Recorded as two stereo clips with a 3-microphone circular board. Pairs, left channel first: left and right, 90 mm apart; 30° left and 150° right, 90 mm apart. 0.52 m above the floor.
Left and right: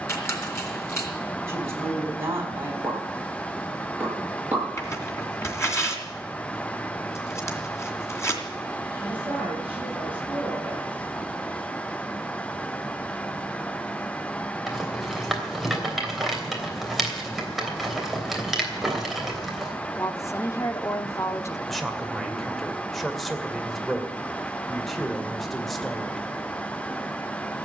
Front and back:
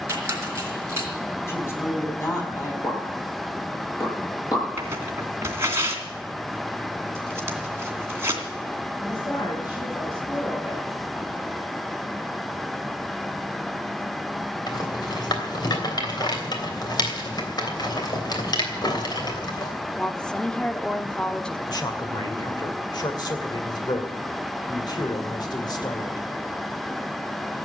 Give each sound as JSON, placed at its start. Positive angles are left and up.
{"t": 0.1, "sound": "a squeak", "azimuth_deg": 150, "distance_m": 3.5}
{"t": 1.5, "sound": "a woman speaking", "azimuth_deg": -30, "distance_m": 4.5}
{"t": 2.8, "sound": "a pop", "azimuth_deg": -20, "distance_m": 8.0}
{"t": 4.8, "sound": "tearing paper", "azimuth_deg": 150, "distance_m": 2.5}
{"t": 9.0, "sound": "a woman speaking", "azimuth_deg": -15, "distance_m": 8.5}
{"t": 14.7, "sound": "a rattle", "azimuth_deg": 0, "distance_m": 3.0}
{"t": 19.9, "sound": "a woman speaking", "azimuth_deg": 105, "distance_m": 0.7}
{"t": 21.7, "sound": "a man speaking", "azimuth_deg": 0, "distance_m": 2.0}